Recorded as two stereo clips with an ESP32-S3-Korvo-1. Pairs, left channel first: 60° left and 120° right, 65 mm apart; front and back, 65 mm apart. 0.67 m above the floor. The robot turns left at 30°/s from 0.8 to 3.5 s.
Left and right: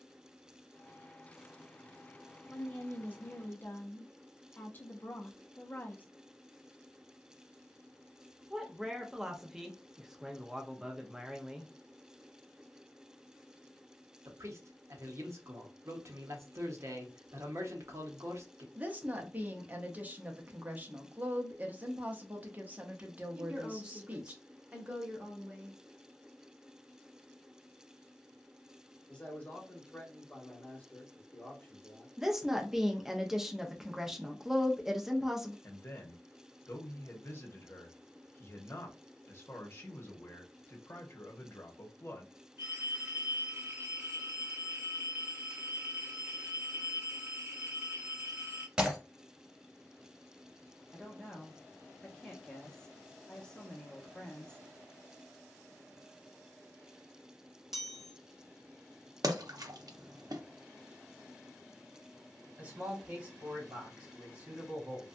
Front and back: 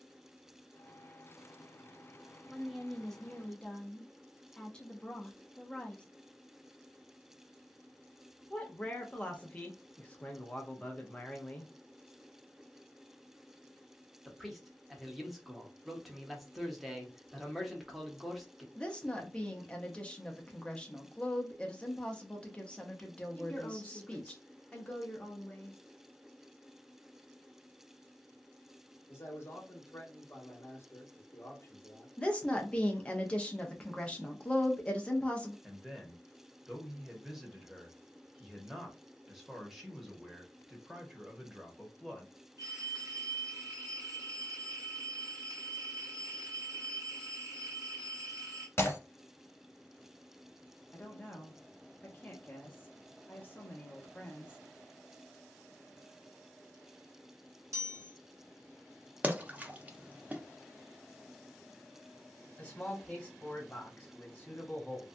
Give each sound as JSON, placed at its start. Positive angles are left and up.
{"t": 2.5, "sound": "a woman speaking", "azimuth_deg": 90, "distance_m": 0.6}
{"t": 8.5, "sound": "a man speaking", "azimuth_deg": -45, "distance_m": 0.6}
{"t": 14.2, "sound": "a man speaking", "azimuth_deg": -90, "distance_m": 0.9}
{"t": 18.8, "sound": "a woman speaking", "azimuth_deg": -70, "distance_m": 0.7}
{"t": 23.4, "sound": "a woman speaking", "azimuth_deg": -60, "distance_m": 1.2}
{"t": 29.1, "sound": "a man speaking", "azimuth_deg": 5, "distance_m": 1.2}
{"t": 32.2, "sound": "a woman speaking", "azimuth_deg": -50, "distance_m": 0.6}
{"t": 35.6, "sound": "a man speaking", "azimuth_deg": 95, "distance_m": 1.0}
{"t": 42.6, "sound": "a phone ringing", "azimuth_deg": -160, "distance_m": 1.2}
{"t": 48.8, "sound": "breaking glass", "azimuth_deg": -45, "distance_m": 1.1}
{"t": 50.9, "sound": "a woman speaking", "azimuth_deg": -5, "distance_m": 1.1}
{"t": 57.7, "sound": "a chime", "azimuth_deg": 155, "distance_m": 1.4}
{"t": 59.2, "sound": "a splash", "azimuth_deg": -115, "distance_m": 0.6}
{"t": 62.6, "sound": "a man speaking", "azimuth_deg": -70, "distance_m": 1.5}